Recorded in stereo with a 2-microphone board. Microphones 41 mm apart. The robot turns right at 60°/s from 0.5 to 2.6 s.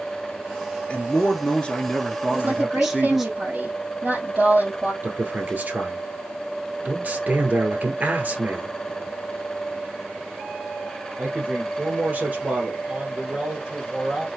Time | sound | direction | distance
0.9 | a man speaking | 90° left | 1.3 m
2.3 | a woman speaking | 30° right (ahead or behind) | 3 m
5.0 | a man speaking | 45° right (ahead or behind) | 1.6 m
11.2 | a man speaking | 40° right (ahead or behind) | 2.0 m
12.9 | a man speaking | 30° right (ahead or behind) | 2 m